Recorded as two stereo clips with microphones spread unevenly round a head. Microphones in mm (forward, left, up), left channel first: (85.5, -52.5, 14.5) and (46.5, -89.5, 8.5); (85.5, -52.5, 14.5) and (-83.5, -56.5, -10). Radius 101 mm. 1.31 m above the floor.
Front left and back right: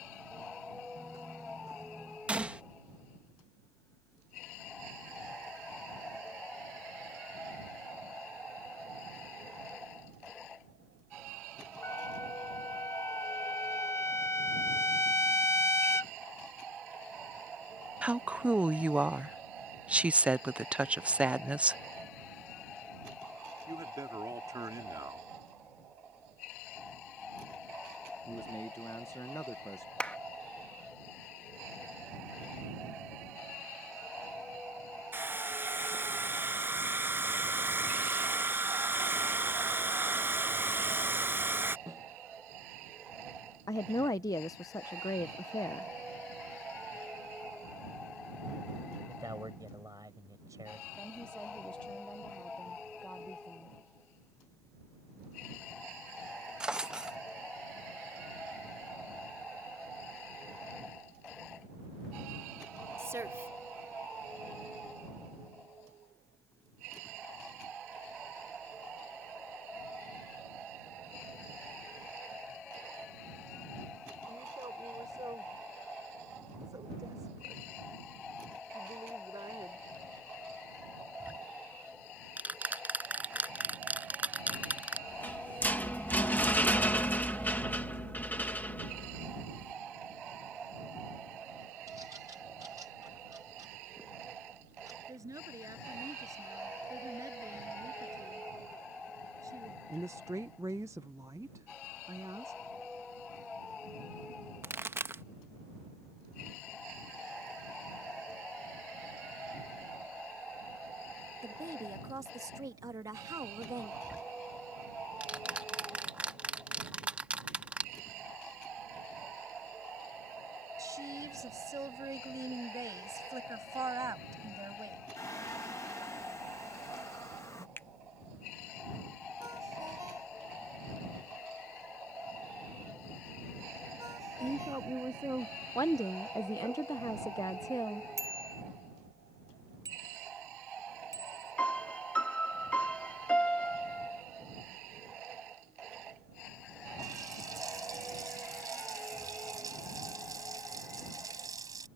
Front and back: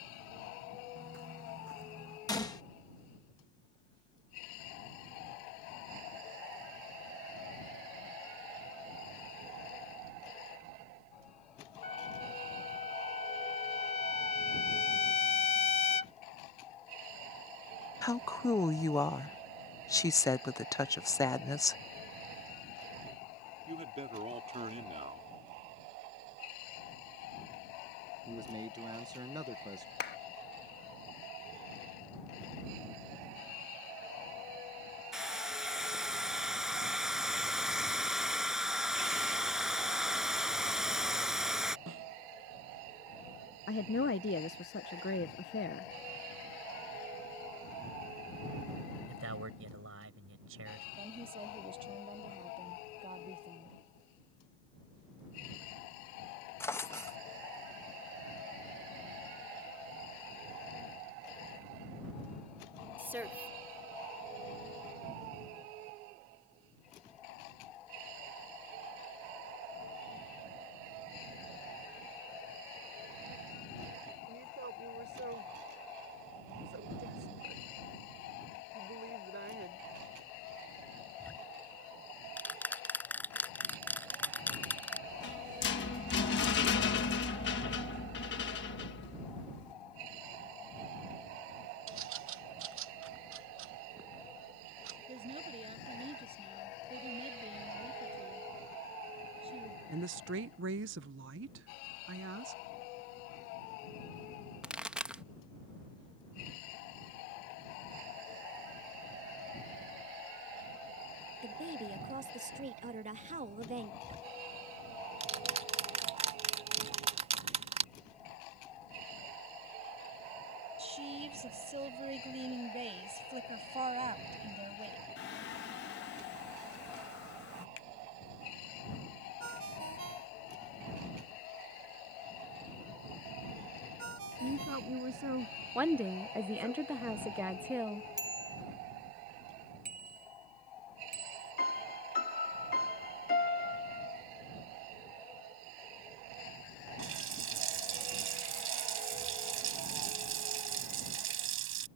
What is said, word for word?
"How cruel you are," she said with a touch of sadness. "You had better all turn in now." He was made to answer another question. I had no idea this was such a grave affair. Thou wert yet alive and yet cherished. Then he said he was turned unto helping. God be thanked. Surf. In the straight rays of light? I asked. The baby across the street uttered a howl of anger. Sheaves of silvery gleaming rays flicker far out in their wake. We thought we were so... One day, as he entered the house at Gad's Hill,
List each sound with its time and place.
0.9 s footsteps: 175° right; by 2.2 s 170° left
2.3 s a gunshot: 70° right
11.8 s a trumpet: 50° left
18.0 s a woman speaking: 75° right
23.7 s a man speaking: 125° right
28.3 s a man speaking: 110° left
30.0 s a clap: 25° right
35.1 s a hair dryer: 90° right
41.9 s a snare drum: 165° left
43.7 s a woman speaking: 40° left
49.1 s a man speaking: 160° left
51.0 s a woman speaking: 125° left
56.6 s a drawer: 60° right
63.0 s a woman speaking: 100° right
74.3 s a woman speaking: 160° right
81.2 s ticking: 75° right
85.1 s a rattle: 15° right
91.9 s a bird: 155° left
95.1 s a woman speaking: 125° right
99.9 s a woman speaking: 160° left
104.6 s a pop: 90° right
111.4 s a woman speaking: 130° right
114.0 s ticking: 175° left
120.8 s a woman speaking: 125° right
125.2 s singing: 25° left
127.8 s a finger snap: 10° right
129.4 s a ringtone: 160° left
134.4 s a woman speaking: 165° left
135.8 s a woman speaking: 100° left
138.2 s a bicycle bell: 110° right
139.8 s a bicycle bell: 140° right
141.6 s a piano: 20° right
147.0 s a running tap: 170° left